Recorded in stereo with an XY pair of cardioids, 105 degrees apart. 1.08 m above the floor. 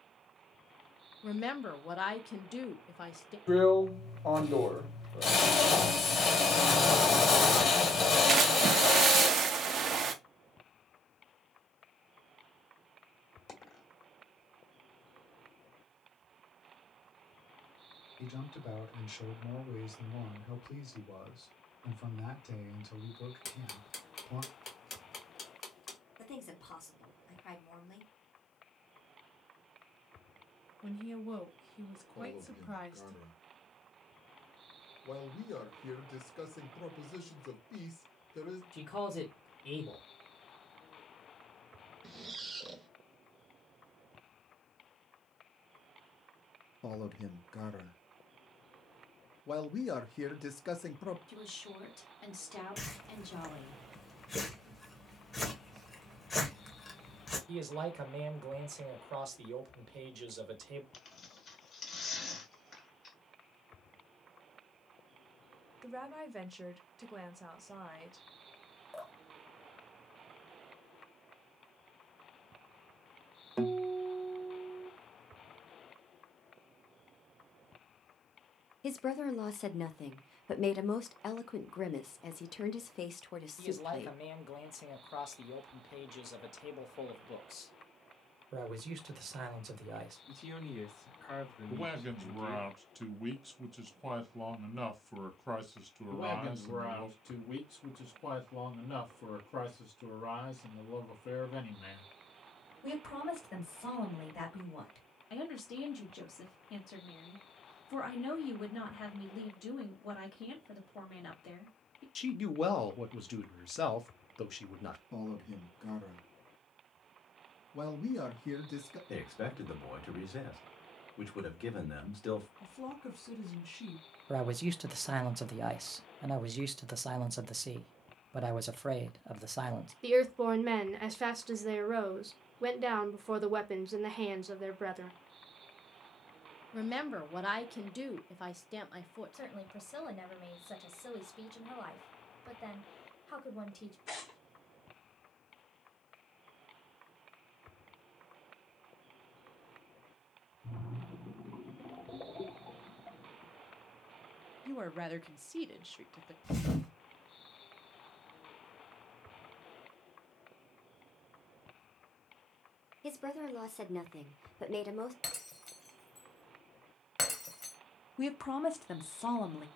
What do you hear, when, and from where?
1.2 s a woman speaking: 45° left, 0.6 m
3.5 s a drill: 60° left, 1.8 m
8.3 s a splash: 60° right, 0.6 m
13.5 s a dropped coin: 60° left, 1.7 m
18.2 s a man speaking: 65° left, 1.6 m
23.4 s ticking: 40° left, 1.4 m
26.2 s a woman speaking: 60° left, 1.3 m
30.8 s a woman speaking: 25° left, 1.1 m
32.1 s a man speaking: 55° left, 1.2 m
38.7 s a man speaking: 55° left, 1.2 m
42.0 s a squeak: 30° right, 0.7 m
46.8 s a man speaking: 45° left, 0.6 m
51.3 s a woman speaking: 60° left, 1.4 m
52.8 s a whoosh: 30° left, 1.0 m
57.5 s a man speaking: 70° right, 0.9 m
60.9 s tearing paper: 45° left, 1.9 m
65.8 s a woman speaking: 15° right, 0.8 m
68.9 s dripping: 10° left, 0.8 m
73.6 s a guitar: 10° right, 0.7 m
78.8 s a woman speaking: 55° left, 0.5 m
83.6 s a man speaking: 70° left, 0.7 m
88.5 s a man speaking: 60° right, 0.9 m
90.3 s a man speaking: 50° left, 1.9 m
91.7 s a man speaking: 5° left, 0.9 m
96.1 s a man speaking: 70° left, 1.0 m
102.8 s a woman speaking: 60° left, 1.8 m
105.3 s a woman speaking: 65° left, 1.1 m
112.2 s a man speaking: 55° left, 0.7 m
115.1 s a man speaking: 40° left, 1.5 m
119.1 s a man speaking: 55° left, 1.3 m
122.6 s a woman speaking: 45° left, 1.9 m
124.3 s a man speaking: 25° right, 0.5 m
130.0 s a woman speaking: 35° right, 0.6 m
136.7 s a woman speaking: 10° left, 0.5 m
139.3 s a woman speaking: 25° left, 1.0 m
144.1 s tearing paper: 60° left, 1.5 m
150.6 s a splash: 30° left, 0.7 m
154.7 s a woman speaking: 5° right, 0.5 m
156.4 s a thud: 40° left, 1.3 m
163.0 s a woman speaking: 20° left, 0.7 m
165.2 s breaking glass: 25° left, 1.0 m
168.2 s a woman speaking: 40° left, 0.7 m